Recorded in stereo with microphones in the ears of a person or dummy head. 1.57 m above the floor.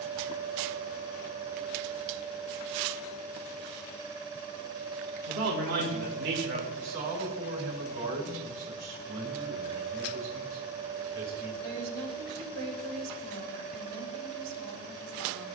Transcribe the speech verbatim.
Well, it reminds me of the nature of it. Saw before him a garden of such splendor and magnificence as he. There is nothing too great for his power, and nothing too small for his love.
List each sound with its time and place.
5.3 s a man speaking: 85° right, 2 m; by 6.7 s 35° right (ahead or behind), 1.1 m
6.8 s a man speaking: 45° right (ahead or behind), 1.9 m
11.6 s a woman speaking: 85° right, 2.5 m